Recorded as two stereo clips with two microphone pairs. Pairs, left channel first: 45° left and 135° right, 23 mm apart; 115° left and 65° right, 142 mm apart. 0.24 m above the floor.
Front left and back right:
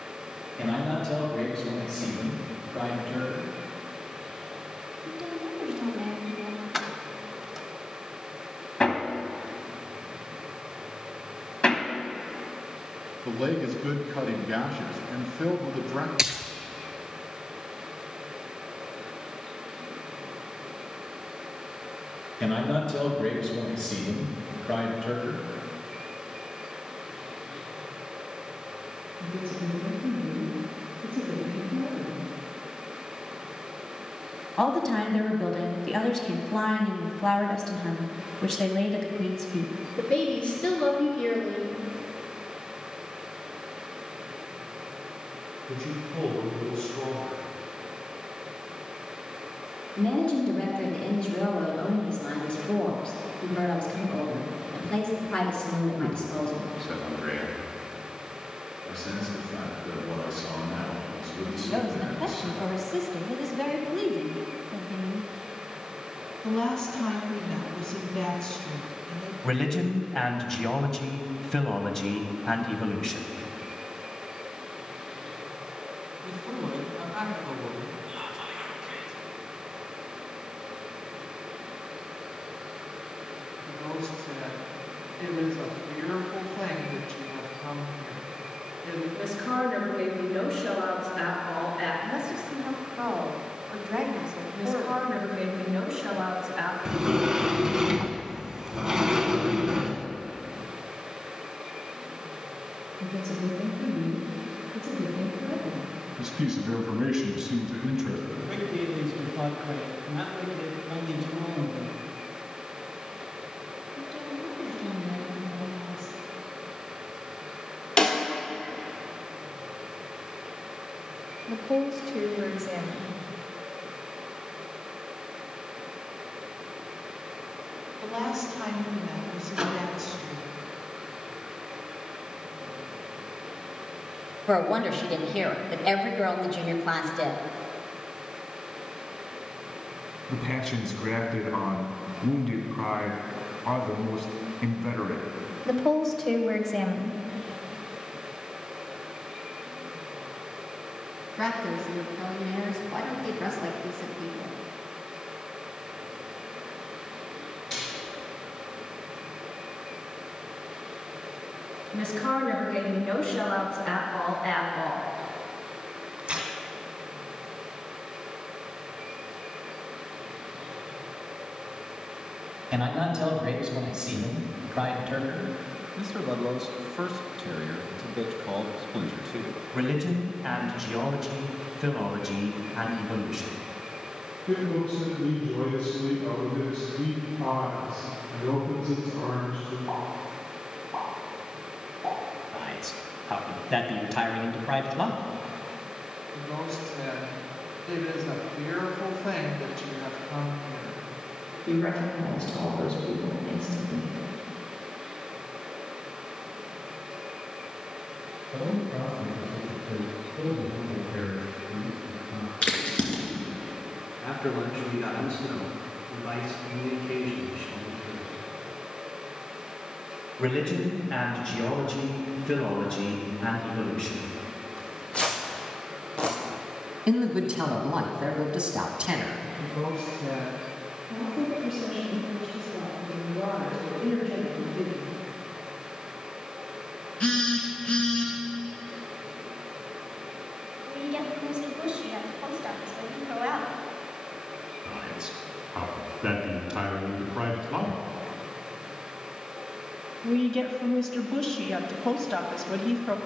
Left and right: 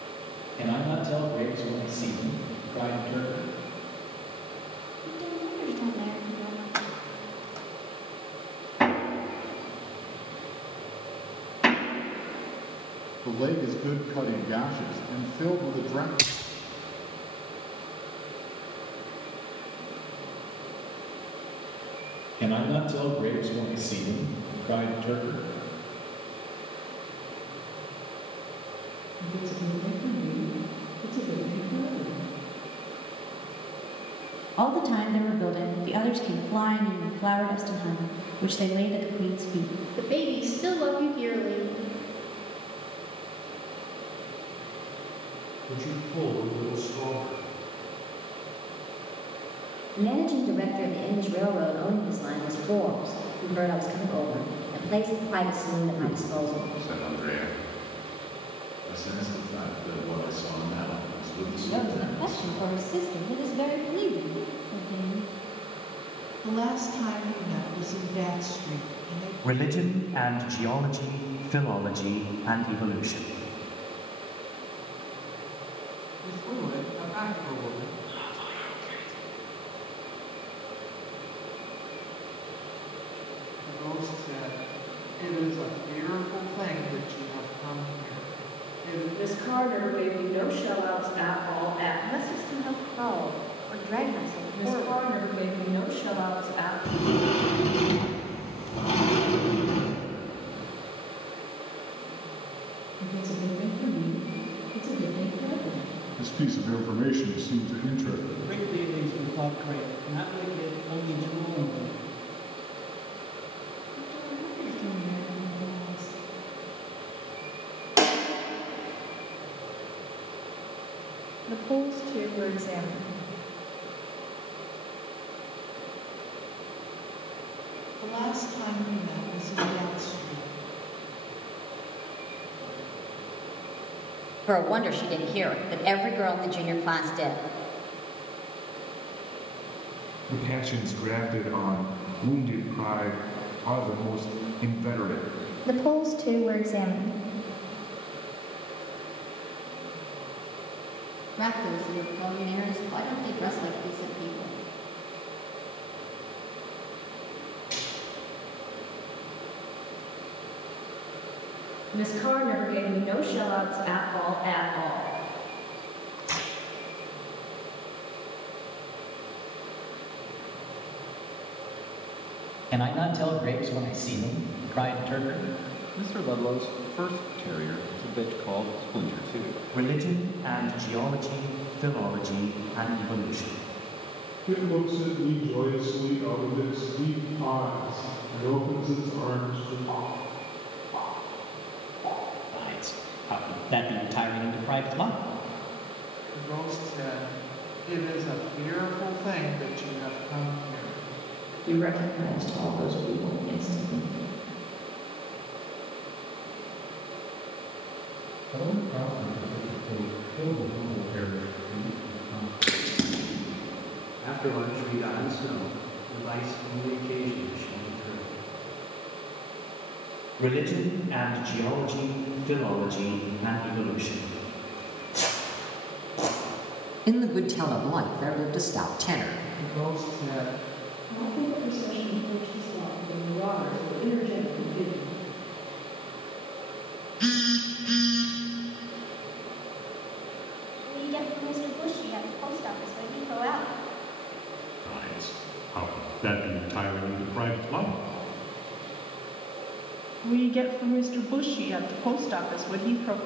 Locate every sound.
0.6 s a man speaking: 100° left, 4.5 m
5.0 s a woman speaking: 105° right, 1.4 m
6.7 s keys jangling: 55° right, 0.6 m
8.8 s hammering: 30° left, 1.0 m
13.2 s a man speaking: 115° left, 1.3 m
16.2 s a splash: 65° right, 0.7 m
22.4 s a man speaking: 95° left, 3 m
29.2 s a woman speaking: 55° left, 4.5 m
34.6 s a woman speaking: 100° left, 1.5 m
40.0 s a woman speaking: 20° left, 3 m
45.7 s a man speaking: 60° left, 2.5 m
50.0 s a woman speaking: 20° left, 2.5 m
56.0 s a man speaking: 110° left, 1.7 m
58.9 s a man speaking: 100° left, 4.5 m
61.5 s a woman speaking: 125° left, 1.2 m
66.4 s a woman speaking: 10° right, 2 m
69.4 s a man speaking: 90° left, 1.1 m
76.2 s a man speaking: 120° right, 2.0 m
78.1 s whispering: 100° right, 1.5 m
83.7 s a woman speaking: 40° left, 1.7 m
89.1 s a woman speaking: 105° left, 3.5 m
92.0 s a woman speaking: 135° right, 1.4 m
94.5 s a woman speaking: 155° left, 1.7 m
96.8 s a sliding door: 160° left, 0.6 m
103.0 s a woman speaking: 95° left, 3 m
106.2 s a man speaking: 85° right, 1.6 m
108.3 s a man speaking: 35° right, 1.4 m
114.0 s a woman speaking: 120° left, 3.5 m
118.0 s a snare drum: 5° left, 1.8 m
121.5 s a woman speaking: 45° right, 1.0 m
128.0 s a woman speaking: 135° left, 2 m
129.6 s a microwave: straight behind, 1.3 m
134.5 s a woman speaking: 30° left, 1.0 m
140.3 s a man speaking: 25° right, 1.8 m
145.7 s a woman speaking: 110° left, 1.0 m
151.4 s a woman speaking: 90° left, 2 m
157.7 s a splash: 105° left, 4 m
161.9 s a woman speaking: 75° left, 2 m
166.2 s tearing paper: 130° right, 1.9 m
172.7 s a man speaking: 165° right, 1.8 m
176.0 s a man speaking: 170° left, 0.9 m
179.7 s a man speaking: 75° right, 1.4 m
184.5 s a man speaking: 65° left, 3.5 m
189.9 s a pop: 120° left, 4.5 m
192.5 s a man speaking: 120° left, 1.3 m
196.3 s a woman speaking: 40° left, 1.7 m
201.7 s a woman speaking: 20° left, 4 m
208.5 s a man speaking: 15° left, 4 m
212.6 s a crack: 35° left, 2 m
214.2 s a man speaking: 55° left, 3 m
220.4 s a man speaking: 90° left, 3.5 m
224.8 s tearing paper: 80° left, 2.5 m
227.1 s a man speaking: 110° right, 1.4 m
229.6 s a woman speaking: 5° right, 2.5 m
231.1 s a woman speaking: 105° left, 3.5 m
237.2 s a phone buzzing: 35° left, 2.5 m
240.9 s a woman speaking: 135° right, 1.9 m
244.8 s a man speaking: 170° right, 2.0 m
250.2 s a woman speaking: 10° left, 1.0 m